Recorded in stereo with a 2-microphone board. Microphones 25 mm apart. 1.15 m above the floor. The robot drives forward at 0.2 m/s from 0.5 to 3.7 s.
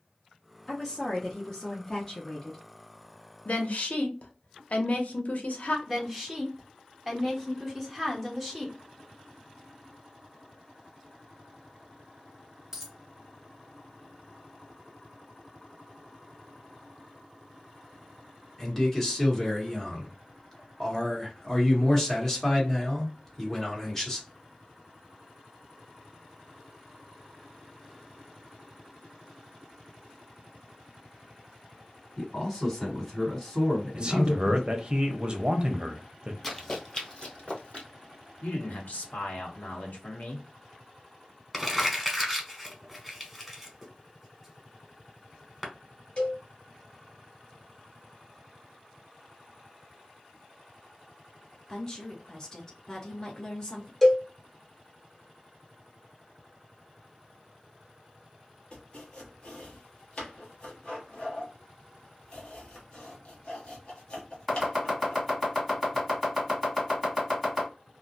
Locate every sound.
0.7 s a woman speaking: 20° left (ahead or behind), 0.9 m; by 2.6 s 30° left (ahead or behind), 0.6 m
3.5 s a woman speaking: 60° left (ahead or behind), 0.7 m; by 5.8 s 65° left (ahead or behind), 0.7 m
5.9 s a woman speaking: 5° right (ahead or behind), 1.2 m
12.7 s a dropped coin: 15° right (ahead or behind), 0.7 m
18.6 s a man speaking: 10° left (ahead or behind), 1.3 m
32.2 s a man speaking: 5° left (ahead or behind), 1.6 m
33.9 s a man speaking: 35° right (ahead or behind), 0.6 m
36.4 s running footsteps: 10° left (ahead or behind), 1.3 m; by 37.9 s 40° left (ahead or behind), 1.6 m
38.4 s a man speaking: 70° left (ahead or behind), 0.9 m
41.5 s crumpling: 5° right (ahead or behind), 1.0 m
46.2 s a cowbell: 45° left (ahead or behind), 1.4 m
51.7 s a woman speaking: 25° left (ahead or behind), 0.8 m
54.0 s a cowbell: 15° left (ahead or behind), 0.6 m
58.7 s chopping: 35° left (ahead or behind), 1.0 m
64.5 s chopping: 5° left (ahead or behind), 1.7 m